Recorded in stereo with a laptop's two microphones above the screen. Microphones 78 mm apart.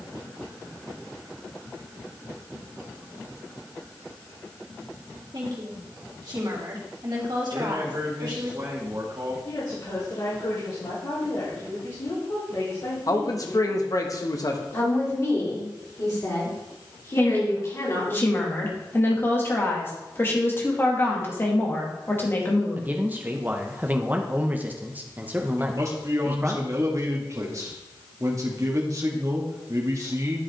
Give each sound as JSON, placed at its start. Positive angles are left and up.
{"t": 5.3, "sound": "a woman speaking", "side_deg": -70, "distance_m": 2.5}
{"t": 7.5, "sound": "a man speaking", "side_deg": -65, "distance_m": 2.5}
{"t": 9.4, "sound": "a woman speaking", "side_deg": 70, "distance_m": 3.0}
{"t": 13.1, "sound": "a man speaking", "side_deg": 45, "distance_m": 1.2}
{"t": 14.7, "sound": "a woman speaking", "side_deg": 45, "distance_m": 3.0}
{"t": 17.2, "sound": "a woman speaking", "side_deg": 30, "distance_m": 1.5}
{"t": 22.8, "sound": "a man speaking", "side_deg": -20, "distance_m": 0.8}
{"t": 25.6, "sound": "a man speaking", "side_deg": -45, "distance_m": 1.7}